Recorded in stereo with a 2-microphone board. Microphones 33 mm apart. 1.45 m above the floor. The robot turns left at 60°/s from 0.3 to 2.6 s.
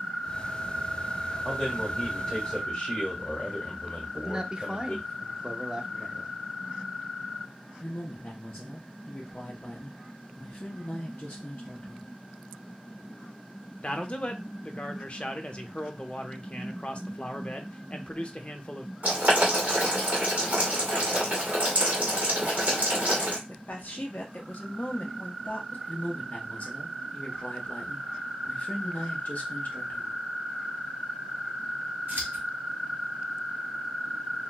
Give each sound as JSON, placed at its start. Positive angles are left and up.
{"t": 1.4, "sound": "a man speaking", "azimuth_deg": -150, "distance_m": 1.4}
{"t": 4.2, "sound": "a man speaking", "side_deg": -20, "distance_m": 0.6}
{"t": 7.8, "sound": "a woman speaking", "side_deg": 55, "distance_m": 0.7}
{"t": 13.8, "sound": "a man speaking", "side_deg": 35, "distance_m": 0.5}
{"t": 19.0, "sound": "boiling", "side_deg": -50, "distance_m": 1.7}
{"t": 23.5, "sound": "a woman speaking", "side_deg": 55, "distance_m": 0.7}
{"t": 25.9, "sound": "a woman speaking", "side_deg": 55, "distance_m": 1.0}
{"t": 32.1, "sound": "scissors", "side_deg": -70, "distance_m": 1.7}